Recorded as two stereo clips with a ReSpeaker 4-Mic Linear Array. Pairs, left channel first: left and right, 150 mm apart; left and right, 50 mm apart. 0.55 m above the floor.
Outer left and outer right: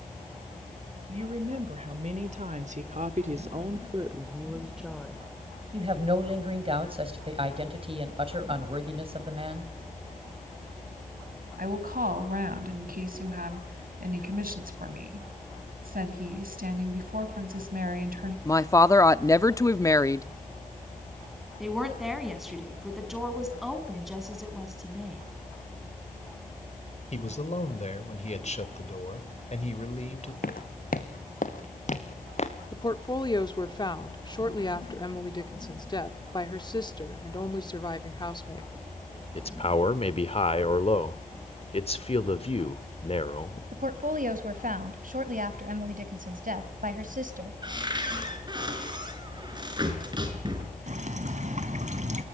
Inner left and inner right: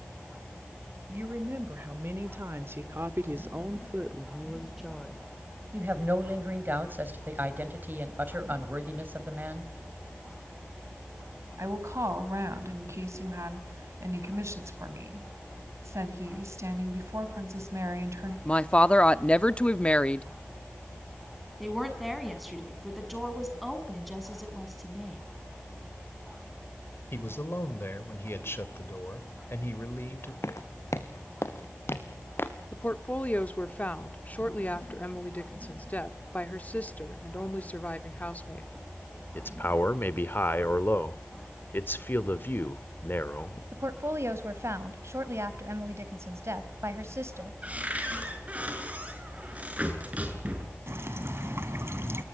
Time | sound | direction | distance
1.1 | a woman speaking | 45° right (ahead or behind) | 3.5 m
5.7 | a woman speaking | 40° right (ahead or behind) | 3.5 m
11.6 | a woman speaking | 70° right (ahead or behind) | 4.5 m
18.4 | a woman speaking | 20° left (ahead or behind) | 0.8 m
21.6 | a woman speaking | centre (ahead or behind) | 6 m
27.1 | a man speaking | 50° left (ahead or behind) | 3 m
30.4 | footsteps | 75° left (ahead or behind) | 2.5 m
32.7 | a woman speaking | 30° left (ahead or behind) | 1.4 m
39.4 | a man speaking | 40° left (ahead or behind) | 1.4 m
43.7 | a woman speaking | 65° right (ahead or behind) | 3 m
47.6 | a cupboard door | 30° right (ahead or behind) | 5.5 m
50.9 | dripping | 55° right (ahead or behind) | 3 m